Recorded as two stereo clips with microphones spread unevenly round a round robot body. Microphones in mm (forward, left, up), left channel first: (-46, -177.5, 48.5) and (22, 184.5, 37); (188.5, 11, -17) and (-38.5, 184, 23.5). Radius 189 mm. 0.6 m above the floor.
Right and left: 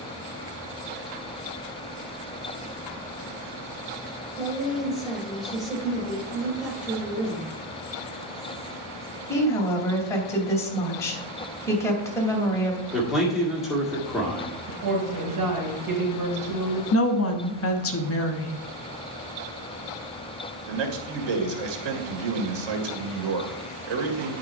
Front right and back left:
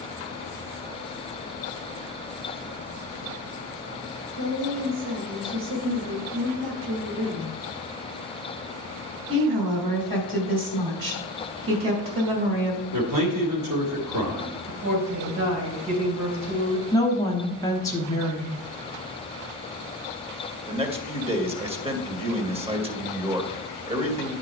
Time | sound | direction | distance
4.4 | a woman speaking | 170° left | 3.5 m
9.3 | a woman speaking | 175° left | 2.5 m
12.9 | a man speaking | 165° left | 2.0 m
14.7 | a woman speaking | 115° left | 4 m
16.9 | a woman speaking | 95° right | 1.2 m
20.7 | a man speaking | 70° left | 2 m